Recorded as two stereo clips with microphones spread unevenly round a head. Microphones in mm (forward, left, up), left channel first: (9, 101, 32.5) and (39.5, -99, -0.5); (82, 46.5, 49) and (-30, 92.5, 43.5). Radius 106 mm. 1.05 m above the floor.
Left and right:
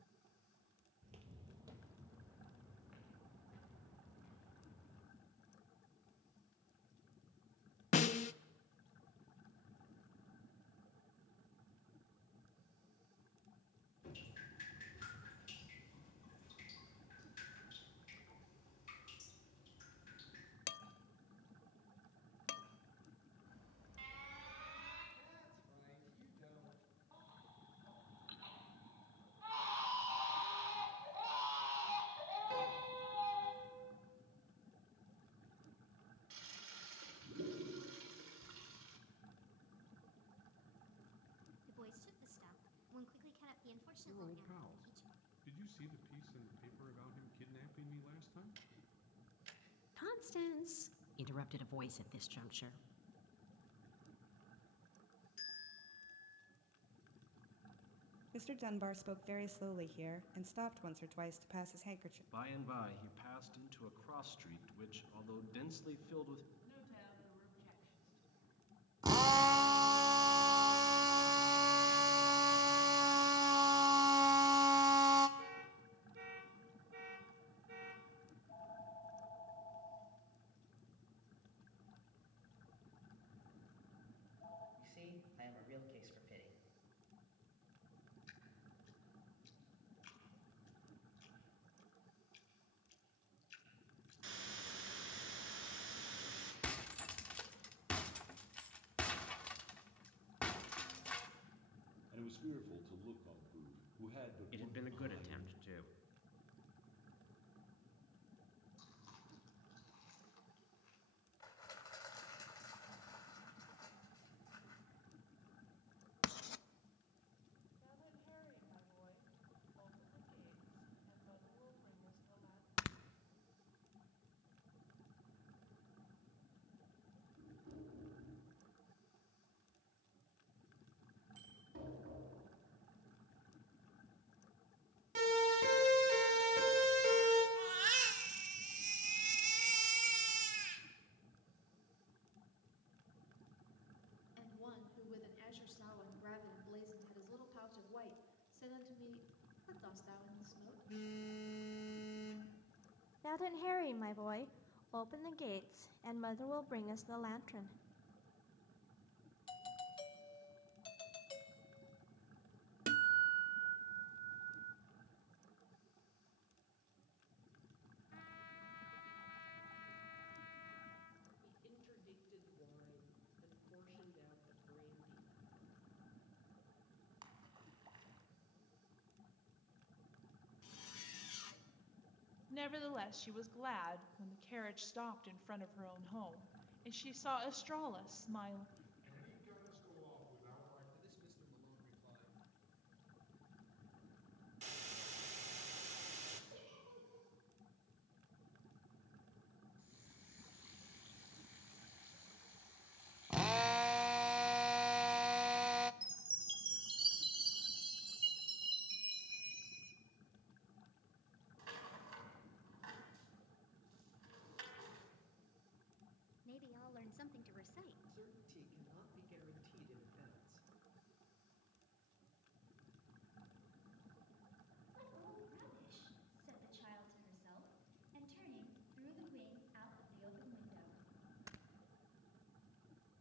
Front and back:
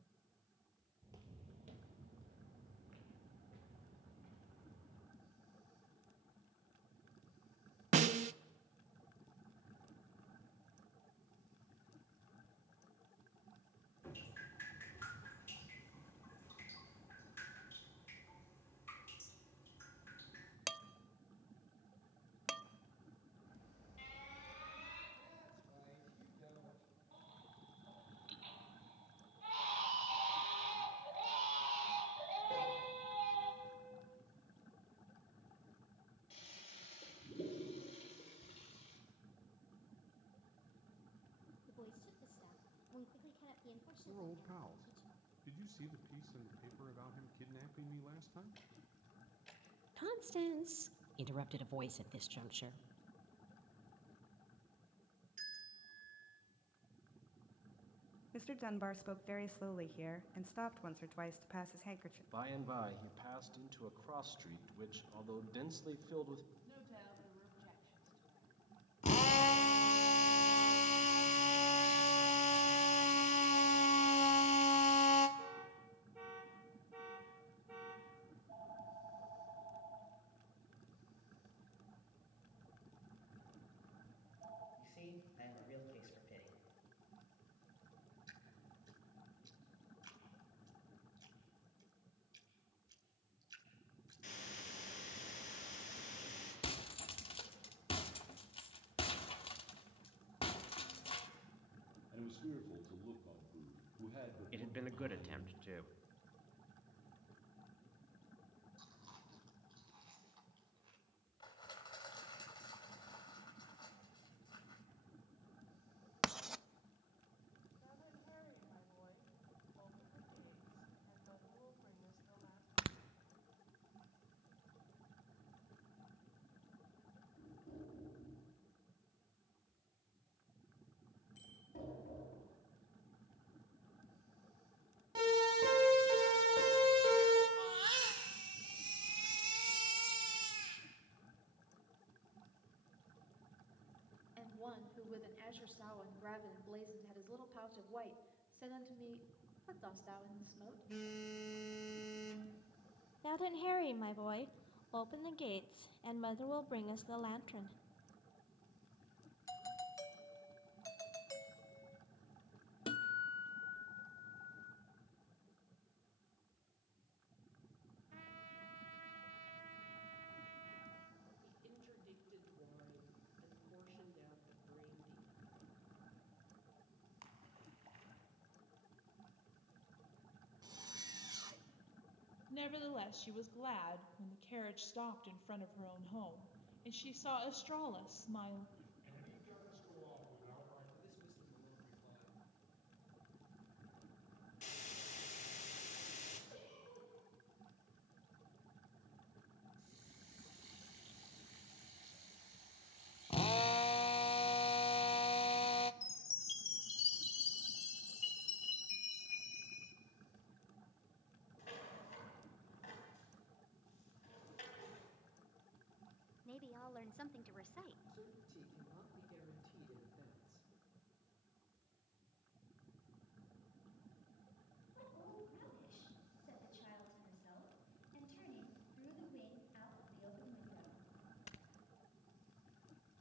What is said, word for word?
The boys took the stuff. One quickly cut up the unfortunate We're old pals. Did you see the piece in the paper about him kidnapping me last time? Constance, interrupted a voice at this juncture. Mister Dunbar spoke very slowly here, and stopped once or twice to pass his handkerchief. By and by, he passed into a cross street, which, although densely filled with... No doubt there were objections to that. You see, I am a real case for pity. And it was fearful to look on Booth, who had but... It had been a good attempt, too. Now then, Harry, my boy, open the gates, and Mother will bring us the last... And one who with an azure sallow and gravid and blazoned had his little pouch of white, said unto me, What dost thou in this moat? Now then, Harry, my boy, open the gates, and Mother will bring us the lantern. He interdicted wine and portioned out the brandy. Nevertheless, she was glad when the carriage stopped in front of her own home, and she saw Estralla smile. If any guns go off without my... To this Mister Malone replied, Maybe I'll learn something to recite. Certainty cannot be guaranteed in advance. What old rubbish, said the child to herself, and turning, threw the wing out of the open window.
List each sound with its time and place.
1.0 s footsteps: 130° right, 1.2 m; by 5.1 s 175° right, 6.5 m
7.9 s a snare drum: 145° left, 0.5 m
14.0 s dripping: 50° left, 3.5 m
20.7 s dishes clattering: 70° left, 0.8 m
23.5 s an alarm: 70° right, 7.5 m
25.1 s a woman speaking: 145° right, 7.5 m
27.1 s a baby crying: 160° right, 5 m
32.5 s a piano: 100° right, 8.5 m
36.3 s a toilet flushing: 75° right, 3.5 m
41.7 s a woman speaking: 80° right, 1.1 m
44.1 s a man speaking: 115° left, 1.1 m
48.6 s ticking: 110° right, 1.4 m
50.0 s a woman speaking: 120° left, 0.7 m
55.4 s a bell: 165° left, 9 m
58.3 s a woman speaking: 100° right, 0.7 m
62.3 s a man speaking: 105° left, 1.7 m
66.7 s a woman speaking: 105° left, 6 m
69.0 s a drill: 10° right, 1.6 m
75.4 s an alarm: 120° right, 5.5 m
78.3 s a phone ringing: 155° left, 5.5 m
84.8 s a man speaking: 35° right, 4.5 m
88.3 s dripping: 105° left, 3.5 m
94.2 s a hiss: 60° right, 4.5 m
96.6 s breaking glass: 15° left, 1.9 m
102.1 s a man speaking: 145° right, 2 m
104.5 s a man speaking: 80° left, 1.6 m
108.8 s chewing: 115° left, 4.5 m
111.4 s crushing: 30° left, 3.5 m
116.2 s writing: 70° left, 0.6 m
117.8 s a woman speaking: 35° left, 3.5 m
122.8 s snoring: 120° left, 0.6 m
127.4 s knocking: 55° right, 9 m
131.3 s a bicycle bell: 75° right, 10 m
135.2 s a siren: 135° right, 7 m; by 137.5 s 140° right, 4 m
137.6 s a baby crying: 135° right, 1.8 m
144.4 s a woman speaking: 80° left, 3.5 m
150.9 s a phone buzzing: 65° left, 3 m
153.2 s a woman speaking: 20° left, 0.7 m
159.5 s a doorbell: 35° left, 1.8 m
162.9 s a guitar: 45° right, 0.6 m
168.1 s a trumpet: 145° left, 1.9 m
171.4 s a woman speaking: 155° left, 4.5 m
177.2 s a splash: 150° right, 1.2 m
180.6 s a zipper: 105° left, 1.5 m
182.5 s a woman speaking: 10° left, 1.6 m
188.8 s a man speaking: 145° right, 9.5 m
190.9 s a man speaking: 45° right, 4.5 m
194.6 s a hiss: 30° right, 3.5 m
196.5 s a giggle: 75° right, 9.5 m
199.8 s a running tap: 165° right, 6 m
203.3 s a drill: 5° right, 0.8 m
206.0 s a chime: 15° right, 1.9 m
211.6 s a rattle: 70° right, 5 m
216.4 s a woman speaking: 60° left, 1.1 m
218.1 s a man speaking: 135° right, 3 m
224.9 s a woman speaking: 40° right, 6 m
231.5 s snoring: 10° right, 1.0 m